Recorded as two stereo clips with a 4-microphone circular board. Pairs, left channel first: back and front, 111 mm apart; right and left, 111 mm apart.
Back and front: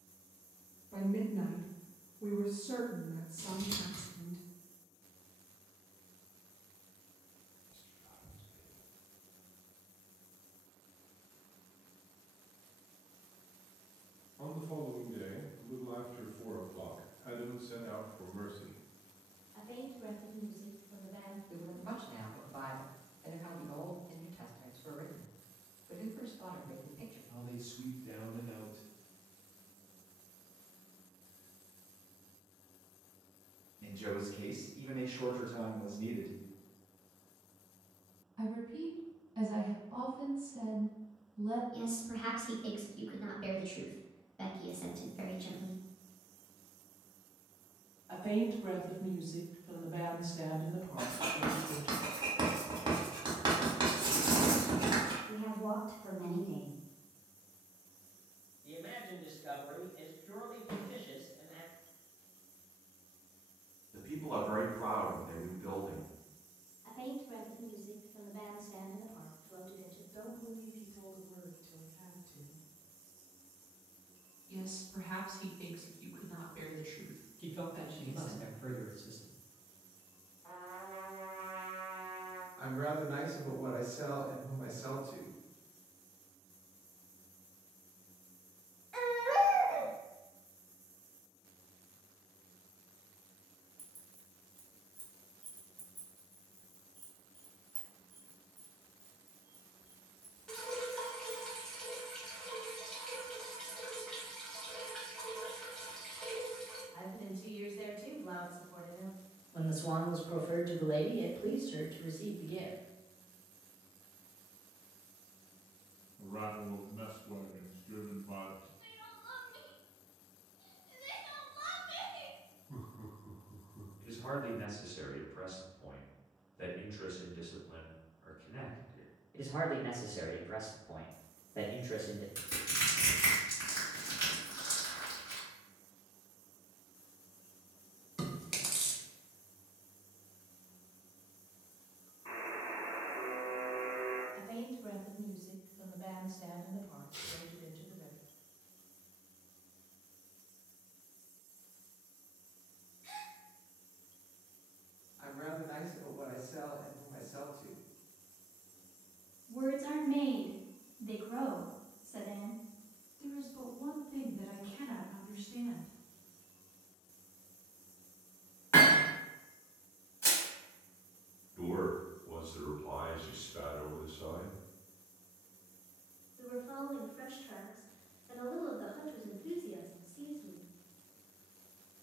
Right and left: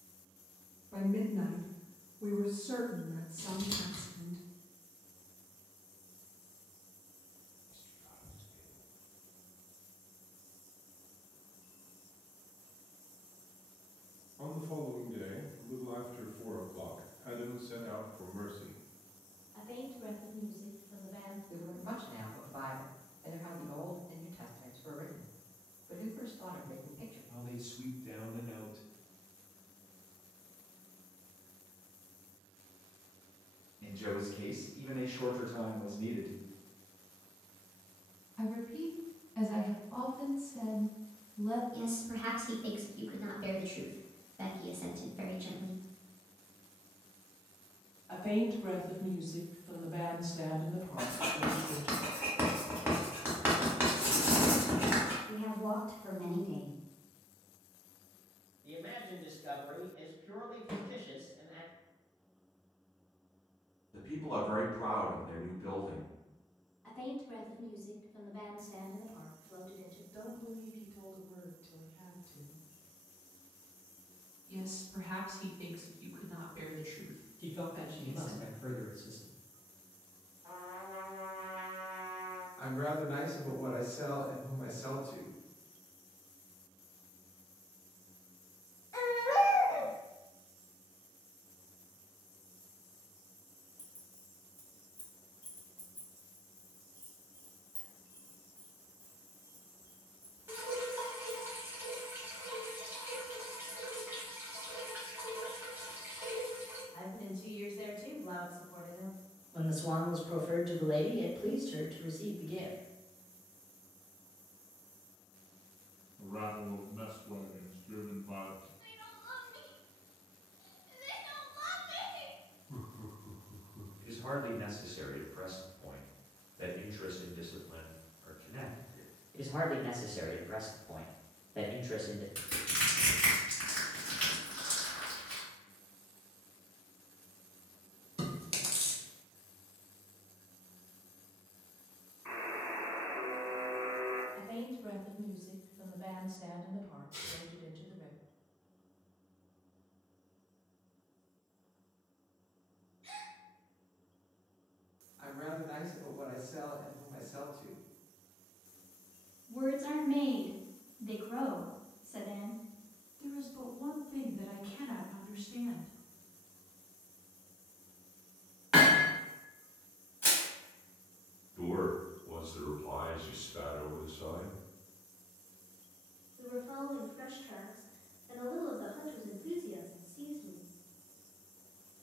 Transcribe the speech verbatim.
By midnight, we were certain that some accident On the following day, a little after four o'clock, Adam set out for Mercy. A faint breath of music from the band. We learn much now of the Bible and how the Old and New Testaments were written. But who first thought of written picture? How they sweep down the note. In Joe's case, even a shorter time was needed. I repeat, as I have often said, let Yes, perhaps he thinks that you could not bear the truth. Becky assented very gently. A faint breath of music from the bandstand in the park. We have walked for many days. The imagined discovery is purely fictitious and that the people are very proud of their new building. A faint breath of music from the bandstand in the park floated into. Don't believe he told a word till he had to. Yes, perhaps he thinks that you could not bear the truth. He felt that she must have further assistance. I'm rather nice about what I sell and whom I sell to. When the swan was proffered to the lady, it pleased her to receive the gift. A rattle of mess wagons driven by... They don't love me! They don't love me! It is hardly necessary to press the point that interest and discipline are connected. It is hardly necessary to press the point that interest and discipline... breath of music from the bandstand in the park floated into the river. I'm rather nice about what I sell and whom I sell to. Words aren't made, they grow, said Anne. There is but one thing that I cannot understand. Door was the reply as you spat over the side. We were following fresh tracks, and a little of the hunter's enthusiasm seized me.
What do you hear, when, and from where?
0.9 s a woman speaking: 155° left, 1.7 m
3.4 s scissors: 125° right, 0.7 m
7.7 s whispering: 140° left, 1.2 m
14.4 s a man speaking: 140° left, 1.0 m
19.5 s a woman speaking: 50° right, 1.1 m
21.5 s a man speaking: 95° left, 1.5 m
27.3 s a man speaking: 15° left, 1.1 m
33.8 s a man speaking: 20° right, 1.5 m
38.4 s a woman speaking: 5° left, 1.6 m
41.7 s a woman speaking: 110° left, 0.9 m
48.1 s a woman speaking: 20° right, 1.0 m
51.0 s writing: 25° left, 0.8 m
55.3 s a woman speaking: 165° right, 1.5 m
58.6 s a man speaking: 70° left, 1.0 m
60.7 s a snare drum: 175° left, 1.9 m
63.9 s a man speaking: 95° right, 1.2 m
66.8 s a woman speaking: 170° right, 1.4 m
70.1 s a woman speaking: 25° right, 1.3 m
74.5 s a woman speaking: 115° left, 1.6 m
77.4 s a man speaking: 110° right, 1.8 m
80.4 s a trumpet: 95° left, 1.8 m
82.6 s a woman speaking: 40° right, 1.2 m
88.9 s a baby crying: 105° right, 0.6 m
93.8 s keys jangling: 90° right, 0.8 m
100.5 s dripping: 105° left, 0.6 m
106.9 s a woman speaking: 90° right, 1.7 m
109.5 s a man speaking: 175° left, 1.6 m
116.2 s a man speaking: 175° left, 1.8 m
118.8 s crying: 145° right, 0.6 m
122.7 s laughter: 105° right, 1.7 m
124.0 s a man speaking: 120° left, 1.5 m
129.3 s a man speaking: 170° left, 1.0 m
132.3 s crushing: 165° right, 1.8 m
138.2 s chewing: 90° left, 0.6 m
142.2 s a buzzer: 170° left, 1.7 m
144.3 s a woman speaking: 45° left, 1.5 m
147.1 s tearing paper: 150° left, 1.1 m
153.0 s a gasp: 105° left, 1.3 m
155.2 s a woman speaking: straight behind, 1.7 m
159.5 s a woman speaking: 20° left, 1.0 m
163.2 s a woman speaking: 170° left, 2.0 m
168.7 s hammering: 165° left, 0.8 m
170.2 s crushing: 140° right, 0.7 m
171.6 s a man speaking: 50° right, 1.0 m
176.4 s a woman speaking: 105° left, 1.4 m